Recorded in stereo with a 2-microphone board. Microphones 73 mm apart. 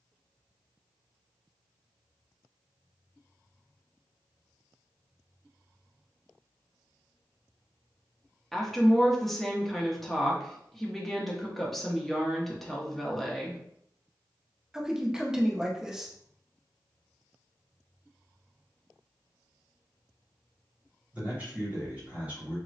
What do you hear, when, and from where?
8.5 s a woman speaking: 5° left (ahead or behind), 0.6 m
14.7 s a man speaking: 10° right (ahead or behind), 0.6 m
21.1 s a man speaking: 20° right (ahead or behind), 1.8 m